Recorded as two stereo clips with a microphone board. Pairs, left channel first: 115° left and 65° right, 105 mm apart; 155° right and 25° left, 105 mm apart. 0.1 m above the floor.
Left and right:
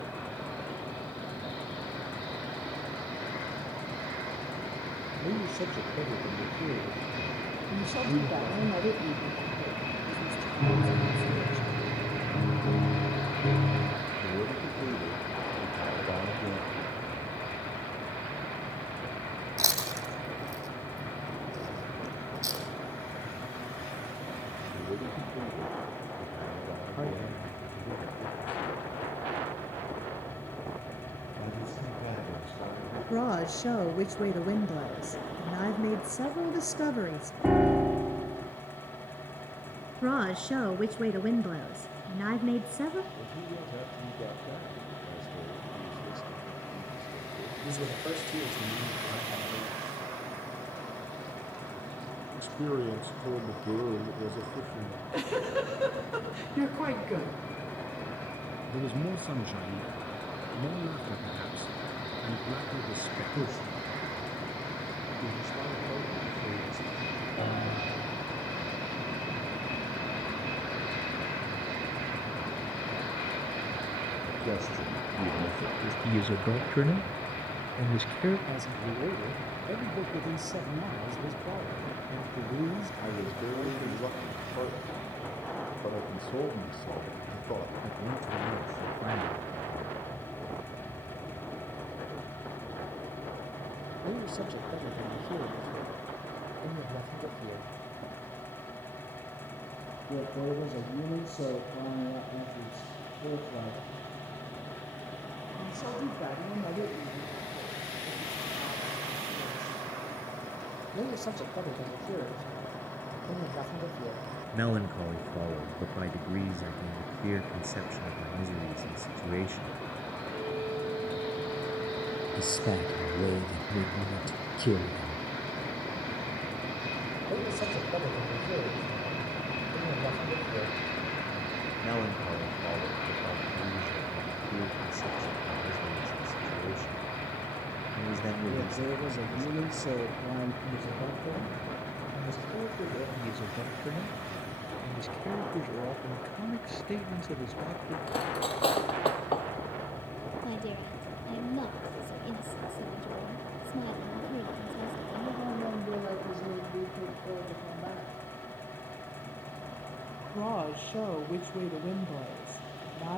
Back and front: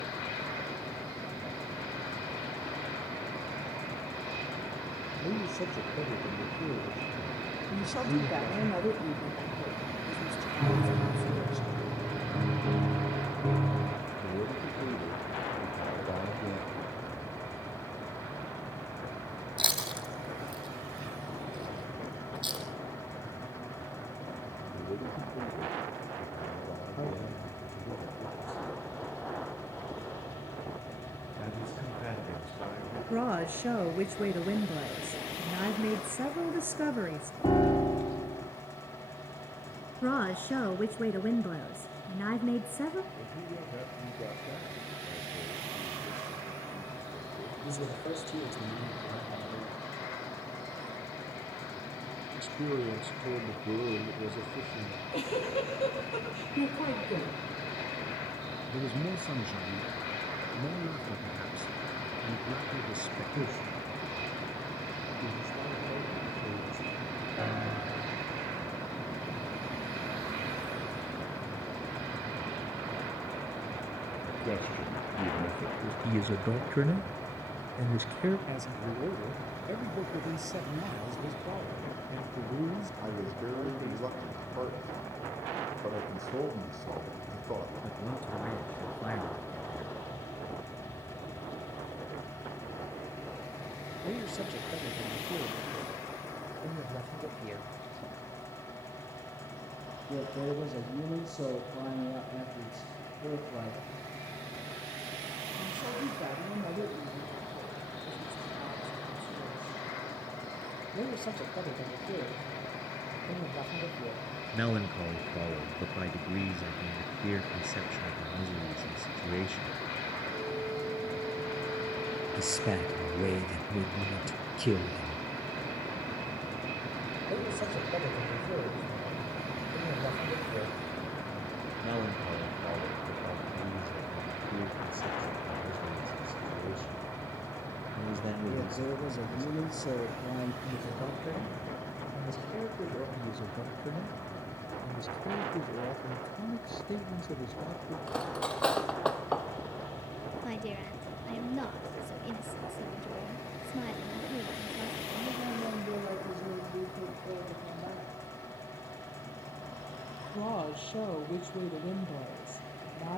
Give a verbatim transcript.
Maybe such a credit in the field. You saw that one other evening. Bras show which way the wind blows, and I've made several discoveries. Bras show which way the wind blows, and I've made several... These were the first tools we needed to learn how to do. Experience told the broom it was a fifteen. You're quite good. There was more sunshine, more laughter perhaps, and blacker respect. Did you start playing? Question. He is a doctriner, and his character as he grew older, every book within seven miles was borrowed. After bruised, I was barely reluctant to part, but I consoled myself with the thought that went to work for finding. We are such a credit in the field, and you have nothing but fear. Yet there was a human soul flying out after its birthright. And so we got another evening. We were such a credit in the field, and you have nothing but fear. Melancholy followed, but by degrees I gained a clear conception of the miseries of the situation. He spat and raved and made me want to kill him. They were such a credit in the field, and you have nothing but fear. Melancholy followed, but by degrees I gained a clear conception of the miseries of the situation. And was then released. There was a human soul flying with a doctor, and his characters often use a doctor. And his characters are often comic statements of his doctor. My dear, I am not so innocent, so adorable, smiling and cute and fantastic. I don't remember like his name we could go to come back. Claws show which way the wind blows.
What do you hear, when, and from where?
5.2 s a man speaking: 105° right, 3 m
7.7 s a woman speaking: 65° right, 3.5 m
10.6 s a piano: 85° left, 7 m
14.2 s a man speaking: 175° left, 5 m
19.6 s chewing: 10° right, 3 m
24.7 s a man speaking: 135° right, 4 m
27.0 s a man speaking: 175° right, 5 m
31.4 s a man speaking: 115° left, 9.5 m
33.1 s a woman speaking: 80° left, 1.7 m
37.4 s a piano: 145° right, 1.9 m
40.0 s a woman speaking: 135° right, 1.2 m
43.1 s a man speaking: 145° left, 2 m
47.6 s a man speaking: 150° right, 6.5 m
52.4 s a man speaking: straight ahead, 3 m
54.8 s a giggle: 150° right, 8.5 m
58.7 s a man speaking: 30° right, 1.1 m
63.4 s a man speaking: 20° left, 4 m
67.4 s a piano: 95° left, 6 m
74.2 s a man speaking: 95° right, 2.0 m
76.0 s a man speaking: 55° left, 1.1 m
78.5 s a man speaking: 25° right, 2.0 m
83.0 s a man speaking: 80° left, 4 m
87.8 s a man speaking: 95° right, 2.0 m
94.0 s a man speaking: 65° right, 2 m
100.1 s a man speaking: 110° left, 4.5 m
105.6 s a woman speaking: 65° left, 6.5 m
110.9 s a man speaking: 165° left, 4 m
114.5 s a man speaking: 45° right, 1.4 m
120.2 s a violin: 20° right, 1.8 m
122.4 s a man speaking: 110° left, 2 m
127.3 s a man speaking: 20° right, 8 m
131.8 s a man speaking: 50° left, 4 m
138.5 s a man speaking: 115° right, 1.8 m
140.6 s a man speaking: 120° left, 7.5 m
143.2 s a man speaking: 165° right, 1.5 m
148.1 s cutlery clinking: 120° left, 1.9 m
150.4 s a woman speaking: 115° left, 1.7 m
155.1 s a woman speaking: 35° left, 6 m
160.3 s a woman speaking: straight behind, 2.5 m